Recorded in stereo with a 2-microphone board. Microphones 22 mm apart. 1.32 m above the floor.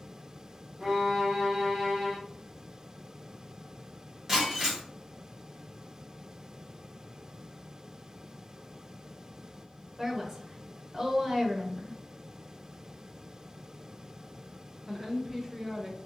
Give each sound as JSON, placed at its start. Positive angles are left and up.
{"t": 0.8, "sound": "a violin", "side_deg": -25, "distance_m": 0.6}
{"t": 4.3, "sound": "breaking glass", "side_deg": -15, "distance_m": 1.6}
{"t": 10.0, "sound": "a woman speaking", "side_deg": -20, "distance_m": 0.9}
{"t": 14.9, "sound": "a woman speaking", "side_deg": -10, "distance_m": 0.7}